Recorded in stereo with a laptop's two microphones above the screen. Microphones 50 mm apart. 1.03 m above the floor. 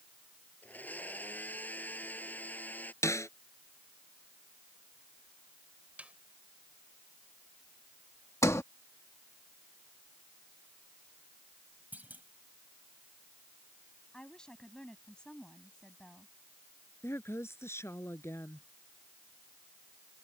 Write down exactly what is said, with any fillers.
I wish I could learn it from someone, said Belle. There goes the shawl again.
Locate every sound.
0.6 s a blender: 35° left (ahead or behind)
3.0 s a snare drum: 75° left (ahead or behind)
6.0 s a snare drum: 30° right (ahead or behind)
8.4 s a sliding door: 75° left (ahead or behind)
11.9 s a clunk: 35° right (ahead or behind)
14.1 s a woman speaking: 15° left (ahead or behind)
17.0 s a woman speaking: 55° left (ahead or behind)